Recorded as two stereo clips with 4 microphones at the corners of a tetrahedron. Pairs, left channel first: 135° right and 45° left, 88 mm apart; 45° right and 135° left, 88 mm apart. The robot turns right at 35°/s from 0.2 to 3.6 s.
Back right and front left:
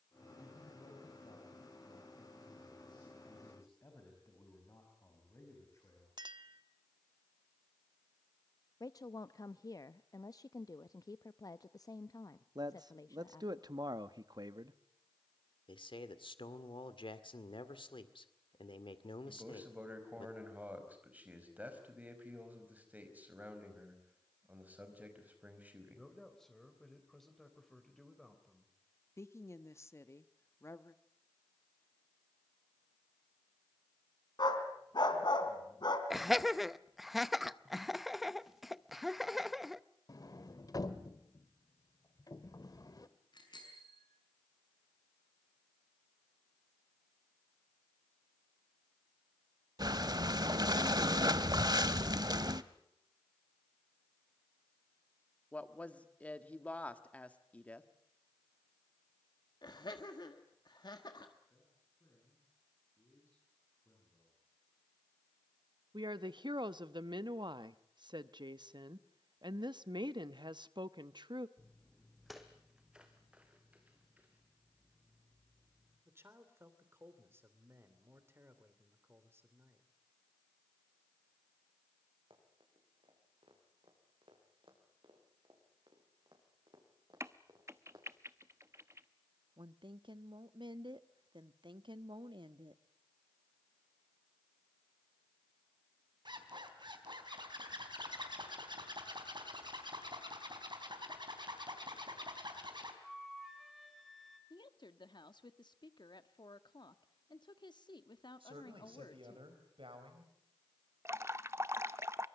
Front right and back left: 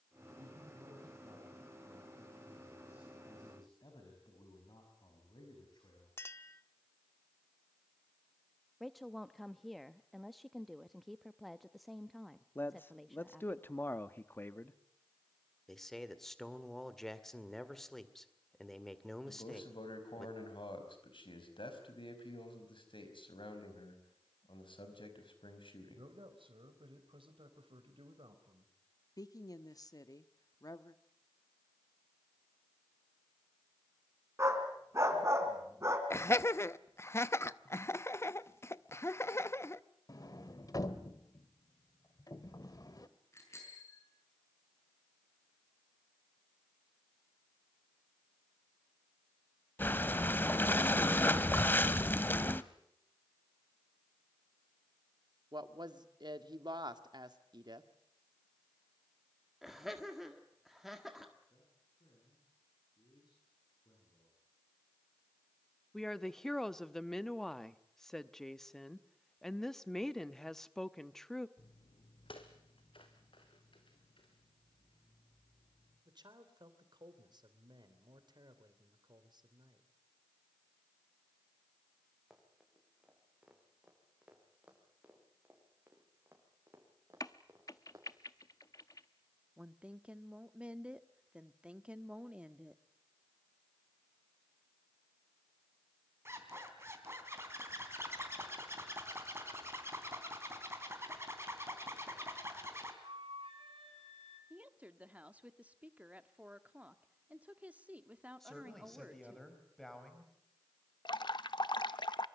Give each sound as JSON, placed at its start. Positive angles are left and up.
{"t": 0.2, "sound": "a man speaking", "azimuth_deg": 160, "distance_m": 5.5}
{"t": 6.2, "sound": "a clink", "azimuth_deg": 15, "distance_m": 1.0}
{"t": 8.8, "sound": "a woman speaking", "azimuth_deg": -135, "distance_m": 0.5}
{"t": 12.6, "sound": "a man speaking", "azimuth_deg": 20, "distance_m": 0.9}
{"t": 15.7, "sound": "a man speaking", "azimuth_deg": -130, "distance_m": 1.9}
{"t": 19.3, "sound": "a man speaking", "azimuth_deg": -25, "distance_m": 5.0}
{"t": 25.9, "sound": "a man speaking", "azimuth_deg": 140, "distance_m": 3.0}
{"t": 29.2, "sound": "a woman speaking", "azimuth_deg": -80, "distance_m": 1.0}
{"t": 34.4, "sound": "a dog barking", "azimuth_deg": -165, "distance_m": 3.0}
{"t": 36.1, "sound": "laughter", "azimuth_deg": -45, "distance_m": 0.6}
{"t": 40.1, "sound": "a sliding door", "azimuth_deg": -90, "distance_m": 1.3}
{"t": 43.3, "sound": "a bicycle bell", "azimuth_deg": -105, "distance_m": 6.0}
{"t": 49.8, "sound": "breathing", "azimuth_deg": 20, "distance_m": 0.9}
{"t": 55.5, "sound": "a woman speaking", "azimuth_deg": 155, "distance_m": 1.6}
{"t": 59.6, "sound": "laughter", "azimuth_deg": -140, "distance_m": 1.7}
{"t": 61.5, "sound": "a man speaking", "azimuth_deg": -75, "distance_m": 9.5}
{"t": 65.9, "sound": "a woman speaking", "azimuth_deg": 40, "distance_m": 0.8}
{"t": 71.6, "sound": "footsteps", "azimuth_deg": -65, "distance_m": 1.7}
{"t": 76.0, "sound": "a man speaking", "azimuth_deg": 105, "distance_m": 3.0}
{"t": 82.3, "sound": "running footsteps", "azimuth_deg": 50, "distance_m": 6.0}
{"t": 87.2, "sound": "a crack", "azimuth_deg": -5, "distance_m": 0.9}
{"t": 89.6, "sound": "a woman speaking", "azimuth_deg": 60, "distance_m": 0.9}
{"t": 96.2, "sound": "a zipper", "azimuth_deg": 75, "distance_m": 3.5}
{"t": 103.0, "sound": "a flute", "azimuth_deg": 135, "distance_m": 3.0}
{"t": 104.5, "sound": "a woman speaking", "azimuth_deg": -155, "distance_m": 1.3}
{"t": 108.4, "sound": "a man speaking", "azimuth_deg": 40, "distance_m": 4.0}
{"t": 111.0, "sound": "dripping", "azimuth_deg": -15, "distance_m": 0.7}